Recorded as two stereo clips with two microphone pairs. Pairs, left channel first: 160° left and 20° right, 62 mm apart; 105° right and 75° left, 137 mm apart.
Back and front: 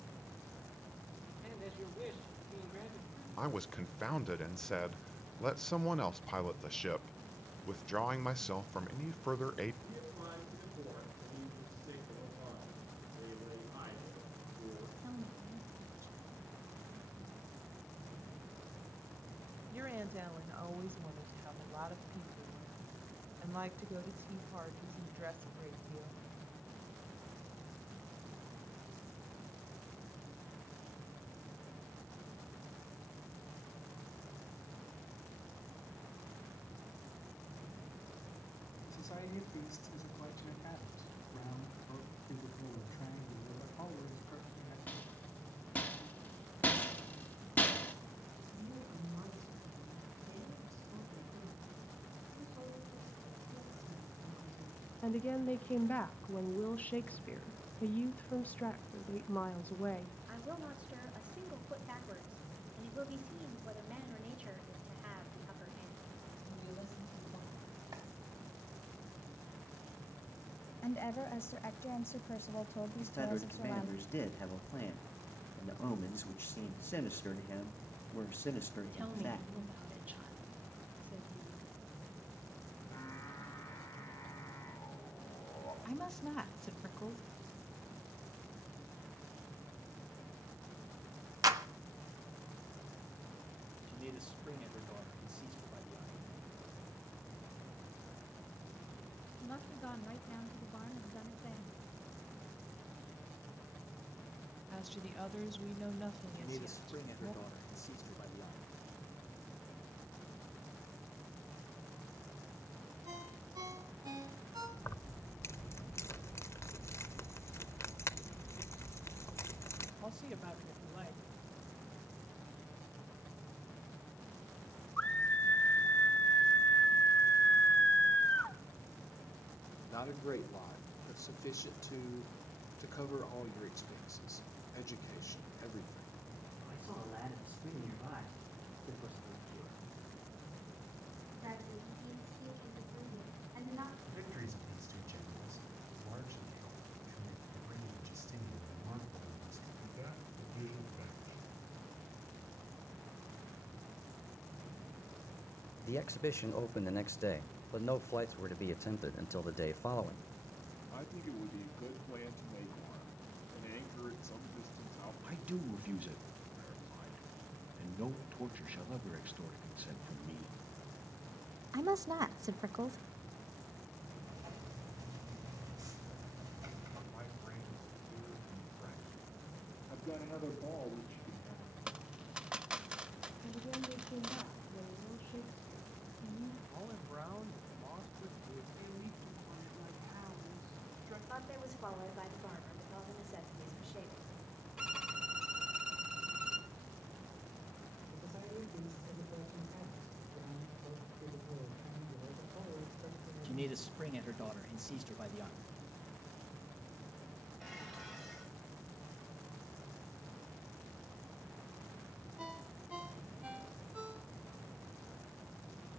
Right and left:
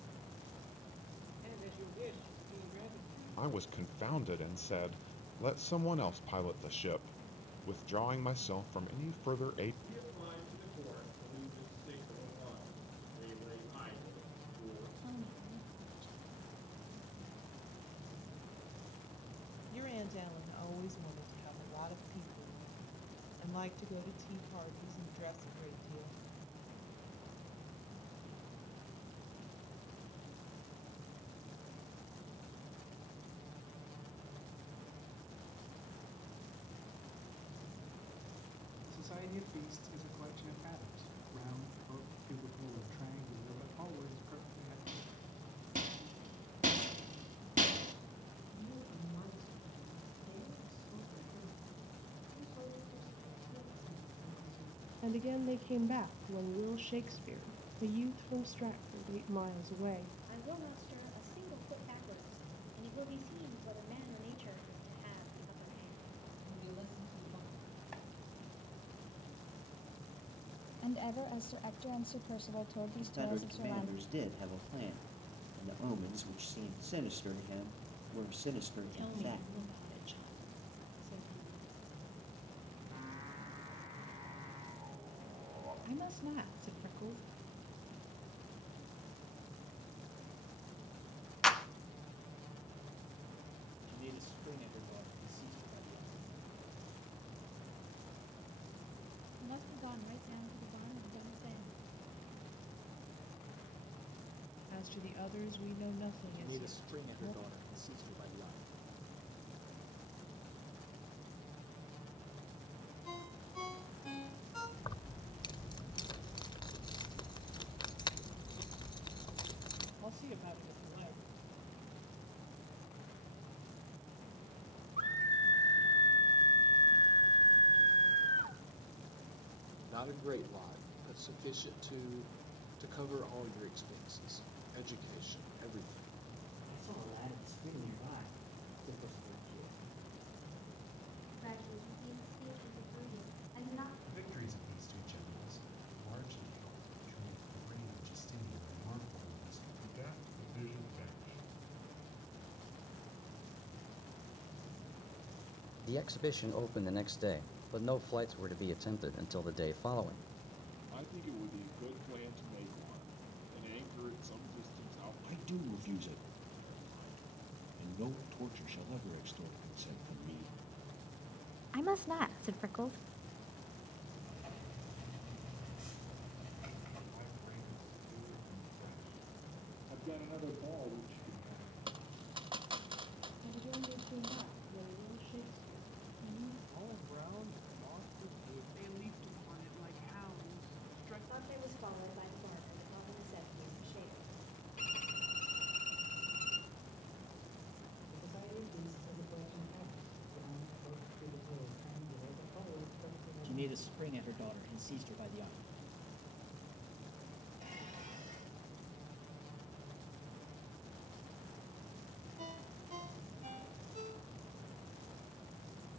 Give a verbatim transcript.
I was confounded and said, "Let someone else pilot the ship," withdrawing myself from any further aid. He applied to the port and moved to the signal line, where he lay idle for... Your Aunt Ellen always wanted to have a lot of people around, and liked to go to tea parties and dress a great deal. Society of Beasts is a collection of atoms, round, cubical, or triangular, but always perfectly natural. You are modest, Lord. They are absolutely criminals. Here's William Crucifix Maximus Inquisition. And again they came back when Will Shakespeare, a youth from Stratford, eight miles away. I will not stir a single foot backwards, and it will be seen whether man or nature is to have the upper hand. Will you listen to the book? And ever as Sir Ector and Sir Percival told these tales of Sir Lancelot, commanders did have a plan, and the omens which seemed sinister to him were sinister in fact. Tell me all about it, child, said he. I must not, said Freckles. She made a spring at her daughter and seized her by the arm. You must have gone right down to the barn and done it then. As to the others, we know nothing as yet. She made a spring at her More... daughter and seized her by the arm. I'll see about it if you like. Not a great lot, but sufficient to to cover all your expenses, education, everything. I saw a lad at a spring nearby, said Percival McCure. Gradually he seemed to speak as if brooding, and did not... The victories of these two generals largely helped to make the reign of Justinian remarkable in history. With that, the vision vanished. The exhibition opened the next day, but no flights were to be attempted until the day following. I think it would be a good plan to make one, then anchor at some distance out. I do refuse it, I replied, and no torture shall ever extort consent from me. I must not, said Freckles. My brain was clear and fresh. I've got another ball which you can have. And again they came back when Will Shakespeare, a youth all embrowned and mossed with age, they leaped upon it like hounds, struck. Thought they was followed by the barber with all the necessities for shaving. The Society of Beasts is a collection of atoms, round, cubical, or triangular, but always perfectly natural. She made a spring at her daughter and seized her by the arm.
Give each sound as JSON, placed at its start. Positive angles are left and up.
{"t": 1.4, "sound": "a man speaking", "azimuth_deg": 65, "distance_m": 4.0}
{"t": 3.4, "sound": "a man speaking", "azimuth_deg": -115, "distance_m": 0.6}
{"t": 9.8, "sound": "a man speaking", "azimuth_deg": -25, "distance_m": 9.5}
{"t": 15.0, "sound": "a woman speaking", "azimuth_deg": 20, "distance_m": 1.7}
{"t": 19.7, "sound": "a woman speaking", "azimuth_deg": -75, "distance_m": 1.0}
{"t": 38.9, "sound": "a man speaking", "azimuth_deg": 135, "distance_m": 3.5}
{"t": 44.9, "sound": "a rattle", "azimuth_deg": 95, "distance_m": 2.0}
{"t": 48.5, "sound": "a woman speaking", "azimuth_deg": -45, "distance_m": 5.5}
{"t": 55.0, "sound": "a woman speaking", "azimuth_deg": 95, "distance_m": 0.9}
{"t": 60.3, "sound": "a woman speaking", "azimuth_deg": 50, "distance_m": 2.5}
{"t": 66.4, "sound": "a man speaking", "azimuth_deg": 125, "distance_m": 6.5}
{"t": 67.9, "sound": "chopping", "azimuth_deg": -25, "distance_m": 4.0}
{"t": 70.8, "sound": "a woman speaking", "azimuth_deg": -155, "distance_m": 0.6}
{"t": 72.9, "sound": "a man speaking", "azimuth_deg": 110, "distance_m": 1.6}
{"t": 78.9, "sound": "a woman speaking", "azimuth_deg": 45, "distance_m": 2.5}
{"t": 82.8, "sound": "singing", "azimuth_deg": 125, "distance_m": 5.0}
{"t": 85.8, "sound": "a woman speaking", "azimuth_deg": 75, "distance_m": 1.9}
{"t": 91.4, "sound": "a clap", "azimuth_deg": -20, "distance_m": 1.4}
{"t": 93.9, "sound": "a man speaking", "azimuth_deg": 55, "distance_m": 3.0}
{"t": 99.4, "sound": "a woman speaking", "azimuth_deg": 90, "distance_m": 1.1}
{"t": 104.7, "sound": "a woman speaking", "azimuth_deg": -105, "distance_m": 0.7}
{"t": 106.3, "sound": "a man speaking", "azimuth_deg": 130, "distance_m": 1.1}
{"t": 113.0, "sound": "a ringtone", "azimuth_deg": -10, "distance_m": 7.0}
{"t": 114.8, "sound": "keys jangling", "azimuth_deg": -160, "distance_m": 0.5}
{"t": 120.0, "sound": "a man speaking", "azimuth_deg": 55, "distance_m": 1.4}
{"t": 125.0, "sound": "a scream", "azimuth_deg": 90, "distance_m": 0.7}
{"t": 129.9, "sound": "a man speaking", "azimuth_deg": 130, "distance_m": 1.2}
{"t": 136.6, "sound": "a man speaking", "azimuth_deg": 45, "distance_m": 4.0}
{"t": 141.4, "sound": "a woman speaking", "azimuth_deg": -45, "distance_m": 7.0}
{"t": 144.1, "sound": "a man speaking", "azimuth_deg": -45, "distance_m": 3.5}
{"t": 149.8, "sound": "a man speaking", "azimuth_deg": -30, "distance_m": 5.5}
{"t": 155.9, "sound": "a man speaking", "azimuth_deg": -165, "distance_m": 0.6}
{"t": 160.9, "sound": "a man speaking", "azimuth_deg": 115, "distance_m": 1.4}
{"t": 165.2, "sound": "a man speaking", "azimuth_deg": 45, "distance_m": 1.5}
{"t": 171.7, "sound": "a woman speaking", "azimuth_deg": -5, "distance_m": 0.7}
{"t": 174.2, "sound": "writing", "azimuth_deg": -10, "distance_m": 6.5}
{"t": 177.1, "sound": "a man speaking", "azimuth_deg": 65, "distance_m": 7.0}
{"t": 179.9, "sound": "a man speaking", "azimuth_deg": 105, "distance_m": 2.5}
{"t": 181.9, "sound": "a dropped coin", "azimuth_deg": 45, "distance_m": 0.5}
{"t": 183.4, "sound": "a woman speaking", "azimuth_deg": 100, "distance_m": 2.5}
{"t": 186.7, "sound": "a man speaking", "azimuth_deg": 55, "distance_m": 1.2}
{"t": 188.7, "sound": "a woman speaking", "azimuth_deg": -25, "distance_m": 2.0}
{"t": 191.3, "sound": "a woman speaking", "azimuth_deg": 65, "distance_m": 4.0}
{"t": 194.8, "sound": "a violin", "azimuth_deg": -95, "distance_m": 0.9}
{"t": 198.1, "sound": "a man speaking", "azimuth_deg": -40, "distance_m": 2.5}
{"t": 203.4, "sound": "a man speaking", "azimuth_deg": 60, "distance_m": 1.4}
{"t": 207.6, "sound": "dishes clattering", "azimuth_deg": 70, "distance_m": 4.5}
{"t": 212.4, "sound": "a ringtone", "azimuth_deg": 50, "distance_m": 1.6}